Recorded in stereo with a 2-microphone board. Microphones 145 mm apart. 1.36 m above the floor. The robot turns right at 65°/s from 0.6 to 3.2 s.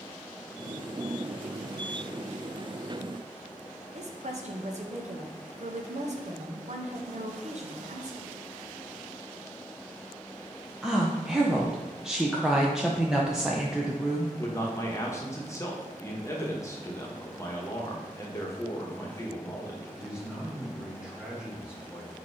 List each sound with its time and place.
3.9 s a woman speaking: 50° right (ahead or behind), 1.0 m
10.8 s a woman speaking: 5° right (ahead or behind), 0.6 m
14.4 s a man speaking: 20° left (ahead or behind), 1.2 m
20.0 s a man speaking: 5° right (ahead or behind), 1.8 m